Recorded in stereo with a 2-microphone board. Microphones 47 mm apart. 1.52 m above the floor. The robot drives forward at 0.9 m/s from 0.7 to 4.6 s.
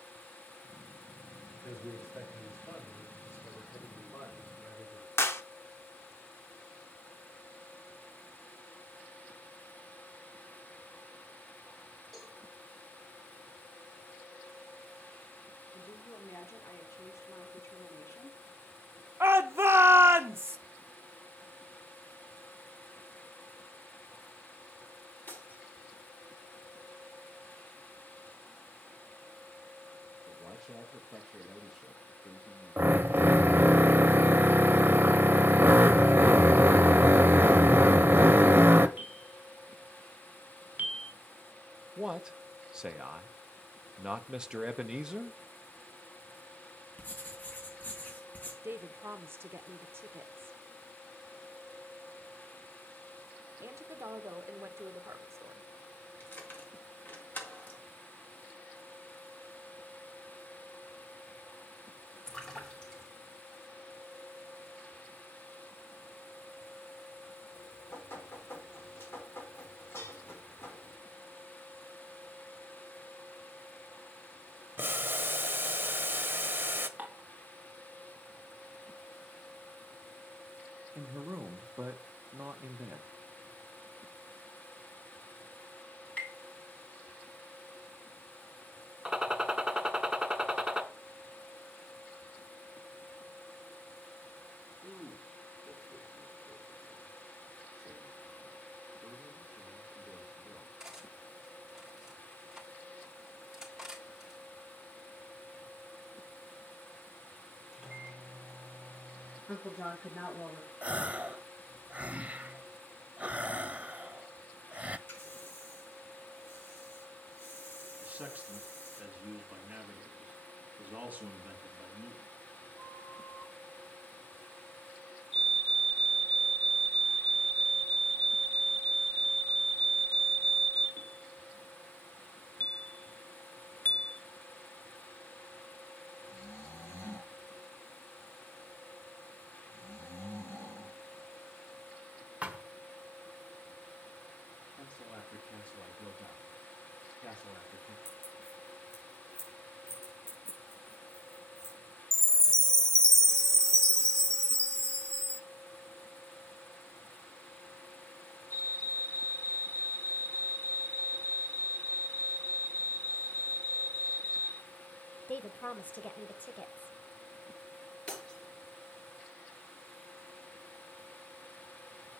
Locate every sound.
1.5 s a man speaking: 85° left, 5.5 m; by 5.1 s 60° left (ahead or behind), 6 m
5.2 s a clap: 65° left (ahead or behind), 0.6 m
12.1 s a cowbell: 10° left (ahead or behind), 3.5 m
15.7 s a woman speaking: 85° left, 1.2 m
19.2 s a shout: 60° right (ahead or behind), 1.0 m
25.3 s breaking glass: 50° left (ahead or behind), 5.5 m
30.3 s a man speaking: 5° left (ahead or behind), 1.2 m
32.8 s a drill: 55° right (ahead or behind), 0.7 m
39.0 s a bell: 35° right (ahead or behind), 1.5 m
42.0 s a man speaking: 15° right (ahead or behind), 0.9 m
47.0 s writing: 40° left (ahead or behind), 1.9 m
48.6 s a woman speaking: 55° right (ahead or behind), 0.7 m
53.6 s a woman speaking: 85° right, 0.9 m
56.2 s keys jangling: 45° left (ahead or behind), 1.8 m
62.3 s a splash: 20° left (ahead or behind), 3 m
67.5 s dripping: 70° left (ahead or behind), 5 m
70.0 s dishes clattering: 80° left, 4.5 m
74.8 s boiling: 50° right (ahead or behind), 0.8 m
77.0 s dishes clattering: 40° right (ahead or behind), 1.4 m
81.0 s a man speaking: 50° right (ahead or behind), 1.0 m
86.2 s tapping: 35° left (ahead or behind), 4.5 m
89.0 s a gunshot: 15° right (ahead or behind), 1.2 m
94.8 s a man speaking: centre (ahead or behind), 3 m
100.8 s cutlery clinking: 5° right (ahead or behind), 3.5 m
107.7 s a microwave: 5° right (ahead or behind), 3.5 m
109.5 s a woman speaking: 20° left (ahead or behind), 2 m
110.8 s a gasp: 35° right (ahead or behind), 0.6 m
115.1 s a running tap: 60° left (ahead or behind), 5.5 m
118.0 s a man speaking: 35° right (ahead or behind), 2.5 m
122.8 s a flute: 70° left (ahead or behind), 5 m
125.3 s a fire alarm: centre (ahead or behind), 2.5 m
131.0 s a bell: 45° left (ahead or behind), 1.2 m
136.2 s snoring: 70° left (ahead or behind), 3.5 m
142.4 s a thud: 30° right (ahead or behind), 1.2 m
144.8 s a man speaking: 35° left (ahead or behind), 3 m
148.1 s keys jangling: 80° left, 5 m
152.1 s a chime: 75° right (ahead or behind), 0.6 m
158.5 s a fire alarm: 65° left (ahead or behind), 4 m
165.3 s a woman speaking: 40° left (ahead or behind), 0.8 m
168.1 s breaking glass: 25° left (ahead or behind), 3.5 m